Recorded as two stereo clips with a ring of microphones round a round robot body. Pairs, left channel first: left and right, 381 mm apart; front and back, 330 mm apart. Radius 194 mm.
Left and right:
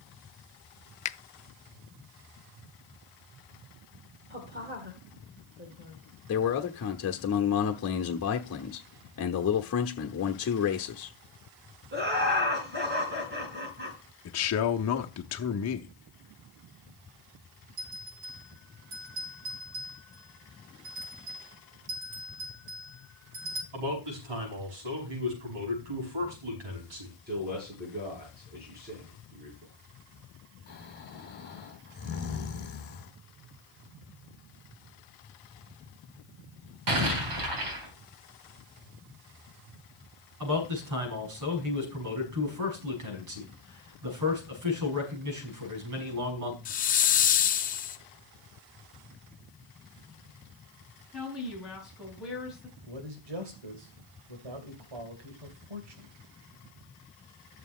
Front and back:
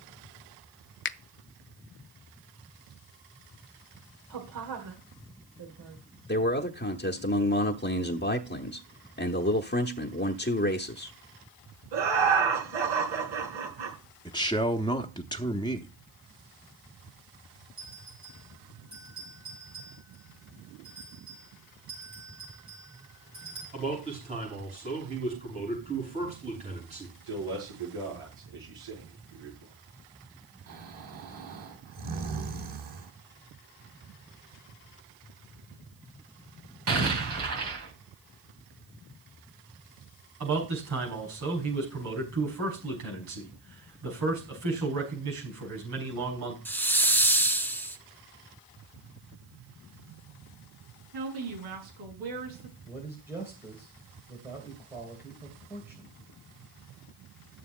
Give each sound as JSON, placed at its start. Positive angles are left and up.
{"t": 1.1, "sound": "a finger snap", "azimuth_deg": 30, "distance_m": 0.5}
{"t": 4.3, "sound": "a woman speaking", "azimuth_deg": -150, "distance_m": 2.5}
{"t": 6.3, "sound": "a man speaking", "azimuth_deg": 50, "distance_m": 1.1}
{"t": 11.9, "sound": "laughter", "azimuth_deg": -155, "distance_m": 5.5}
{"t": 14.2, "sound": "a man speaking", "azimuth_deg": 70, "distance_m": 0.9}
{"t": 17.8, "sound": "a bell", "azimuth_deg": -105, "distance_m": 5.0}
{"t": 23.7, "sound": "a man speaking", "azimuth_deg": -105, "distance_m": 5.5}
{"t": 27.3, "sound": "a man speaking", "azimuth_deg": -160, "distance_m": 7.0}
{"t": 30.7, "sound": "snoring", "azimuth_deg": 155, "distance_m": 3.0}
{"t": 36.9, "sound": "an explosion", "azimuth_deg": -125, "distance_m": 3.0}
{"t": 40.4, "sound": "a man speaking", "azimuth_deg": -135, "distance_m": 5.0}
{"t": 46.6, "sound": "a hiss", "azimuth_deg": 75, "distance_m": 1.2}
{"t": 51.1, "sound": "a woman speaking", "azimuth_deg": 180, "distance_m": 7.0}
{"t": 52.9, "sound": "a man speaking", "azimuth_deg": -95, "distance_m": 2.5}